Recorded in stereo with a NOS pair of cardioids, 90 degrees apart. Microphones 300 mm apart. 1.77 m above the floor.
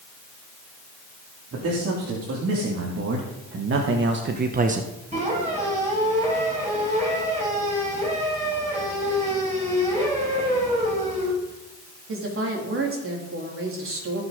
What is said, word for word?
But this substance was missing on board, and nothing else could replace it. His defiant words, therefore, raised a storm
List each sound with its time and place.
1.5 s a man speaking: 55° right, 3.5 m; by 4.9 s 25° right, 1.0 m
5.1 s a squeak: 25° right, 7 m
12.1 s a woman speaking: 45° right, 4 m